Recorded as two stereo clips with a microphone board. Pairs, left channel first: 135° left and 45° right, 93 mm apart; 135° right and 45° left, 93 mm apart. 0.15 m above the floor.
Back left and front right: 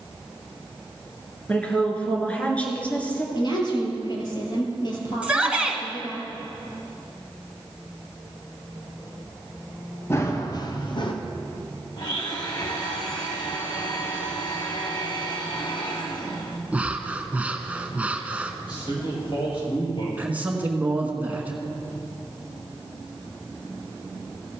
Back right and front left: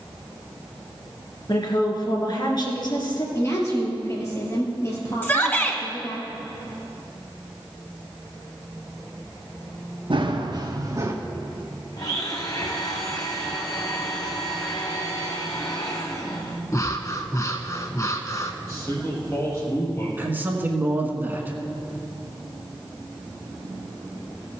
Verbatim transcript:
But a cold formal handshake is necessary. In answering criticism, this part... Stop it! Simple false movement. And something more than that.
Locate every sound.
1.5 s a woman speaking: 155° right, 2.5 m
3.4 s a woman speaking: 165° left, 2.5 m
5.2 s a shout: 105° right, 1.1 m
10.1 s running footsteps: 75° left, 1.5 m; by 11.1 s 105° left, 1.8 m
12.0 s a blender: 175° left, 1.6 m
16.7 s breathing: 110° right, 0.7 m
18.6 s a man speaking: 165° left, 4.5 m
20.2 s a man speaking: 5° left, 1.1 m